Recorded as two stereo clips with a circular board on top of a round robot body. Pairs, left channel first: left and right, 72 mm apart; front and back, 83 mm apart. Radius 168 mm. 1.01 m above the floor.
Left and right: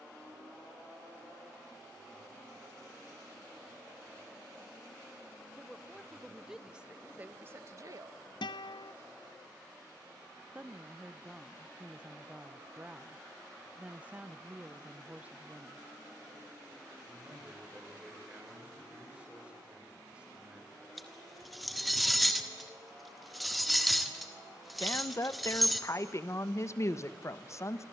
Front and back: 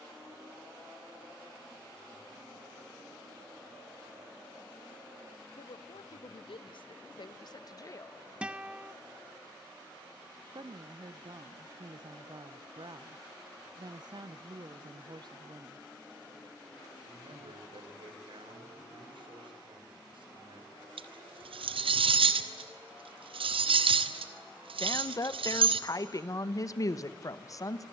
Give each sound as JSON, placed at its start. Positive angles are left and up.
{"t": 5.6, "sound": "a woman speaking", "azimuth_deg": 5, "distance_m": 2.0}
{"t": 8.4, "sound": "a guitar", "azimuth_deg": 100, "distance_m": 0.9}
{"t": 10.6, "sound": "a woman speaking", "azimuth_deg": -160, "distance_m": 0.7}
{"t": 17.1, "sound": "a man speaking", "azimuth_deg": -165, "distance_m": 6.0}
{"t": 21.0, "sound": "cutlery clinking", "azimuth_deg": 180, "distance_m": 1.4}
{"t": 24.8, "sound": "a woman speaking", "azimuth_deg": 45, "distance_m": 1.5}